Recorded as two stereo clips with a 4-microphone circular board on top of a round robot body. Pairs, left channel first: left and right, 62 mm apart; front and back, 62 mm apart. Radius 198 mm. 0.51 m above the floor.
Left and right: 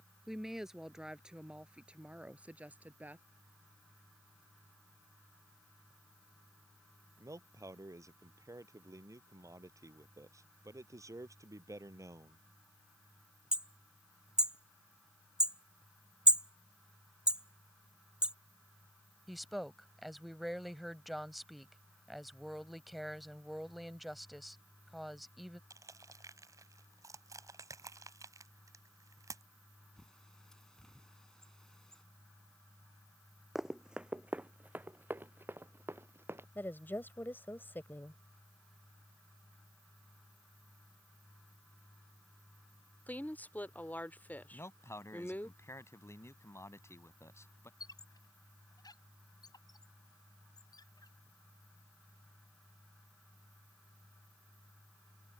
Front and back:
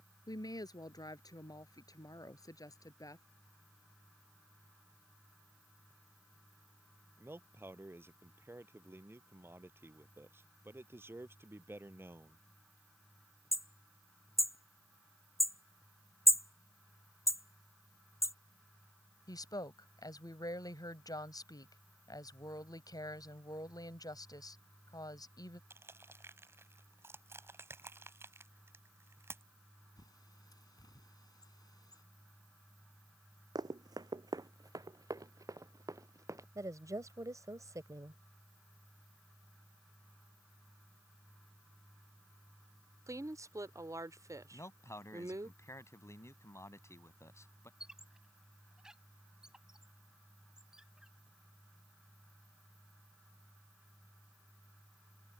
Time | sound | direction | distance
0.3 | a woman speaking | 5° right | ?
7.2 | a man speaking | 125° right | ?
13.5 | hammering | 15° right | ?
19.3 | a woman speaking | straight ahead | ?
25.7 | crushing | 130° right | ?
30.0 | a bird | 10° left | ?
33.5 | running footsteps | 175° right | ?
36.5 | a woman speaking | 150° left | ?
43.1 | a woman speaking | 150° left | ?
44.5 | a man speaking | 45° left | ?
47.8 | a squeak | 100° left | ?